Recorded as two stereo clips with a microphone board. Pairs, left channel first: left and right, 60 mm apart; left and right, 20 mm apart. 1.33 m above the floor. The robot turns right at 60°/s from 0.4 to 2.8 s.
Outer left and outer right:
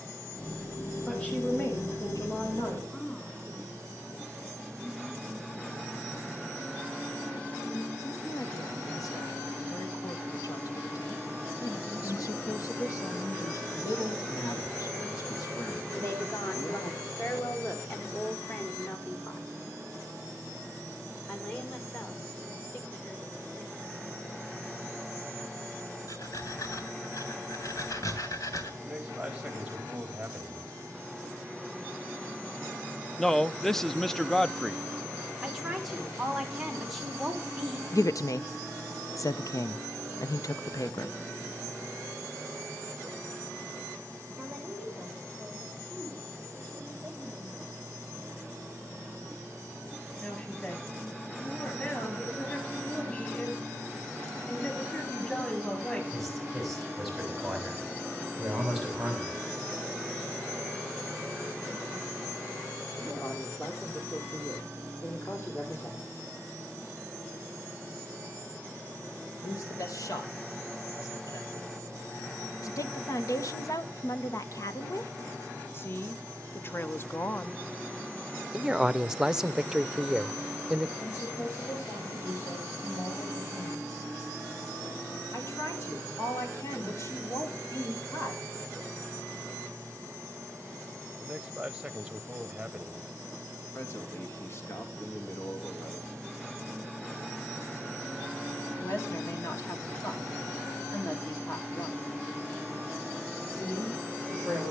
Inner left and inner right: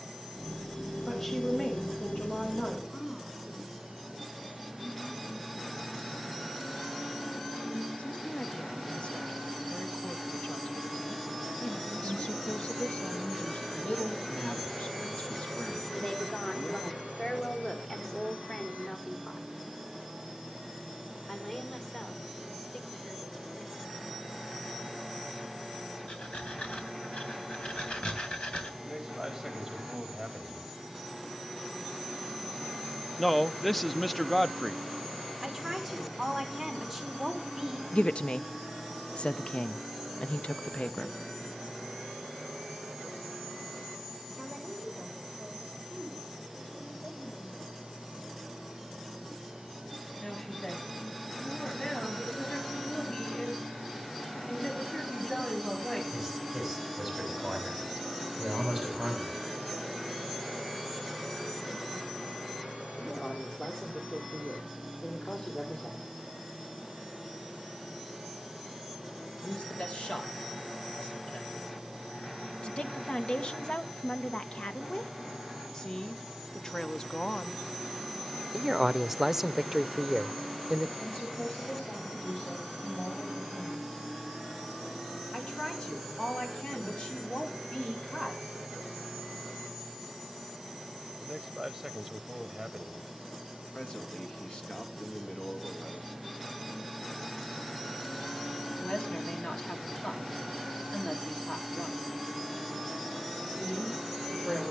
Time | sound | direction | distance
1.1 | a woman speaking | 15° left | 6.5 m
2.9 | a woman speaking | 20° left (ahead or behind) | 3.5 m
8.0 | a woman speaking | 75° left (ahead or behind) | 1.5 m
12.0 | a woman speaking | 70° left (ahead or behind) | 1.0 m
13.7 | a man speaking | 85° left | 3 m
15.9 | a woman speaking | 50° left (ahead or behind) | 4 m
21.3 | a woman speaking | 40° left (ahead or behind) | 3 m
26.1 | breathing | 70° left (ahead or behind) | 3 m
28.8 | a man speaking | 15° right (ahead or behind) | 4 m
33.2 | a man speaking | 5° left (ahead or behind) | 0.6 m
35.4 | a woman speaking | centre (ahead or behind) | 3.5 m
37.9 | a woman speaking | 65° left (ahead or behind) | 0.7 m
44.4 | a woman speaking | 15° left (ahead or behind) | 6.5 m
50.2 | a woman speaking | 25° left (ahead or behind) | 9 m
56.1 | a man speaking | 5° right (ahead or behind) | 7.5 m
63.0 | a man speaking | 50° left (ahead or behind) | 3 m
69.4 | a man speaking | 75° left (ahead or behind) | 3.5 m
72.6 | a woman speaking | 65° left (ahead or behind) | 1.2 m
75.7 | a woman speaking | 40° left (ahead or behind) | 0.6 m
78.5 | a man speaking | 10° right (ahead or behind) | 0.6 m
81.0 | a woman speaking | 55° left (ahead or behind) | 7 m
85.3 | a woman speaking | 55° left (ahead or behind) | 5 m
91.2 | a man speaking | 10° right (ahead or behind) | 0.8 m
93.7 | a man speaking | 50° left (ahead or behind) | 2 m
98.8 | a woman speaking | 55° left (ahead or behind) | 2.5 m
103.5 | a woman speaking | 20° left (ahead or behind) | 6 m